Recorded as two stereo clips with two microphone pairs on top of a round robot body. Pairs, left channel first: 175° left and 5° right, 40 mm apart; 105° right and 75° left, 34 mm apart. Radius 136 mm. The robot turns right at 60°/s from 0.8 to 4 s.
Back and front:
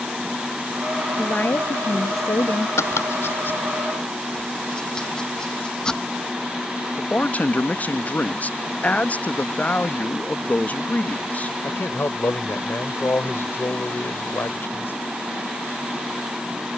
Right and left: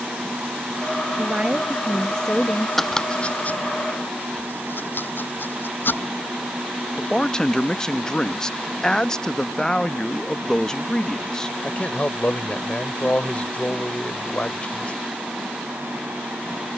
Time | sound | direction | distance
1.2 | a woman speaking | 120° left | ?
2.8 | chopping | 175° left | ?
7.0 | a man speaking | 145° right | ?
11.6 | a man speaking | 150° right | ?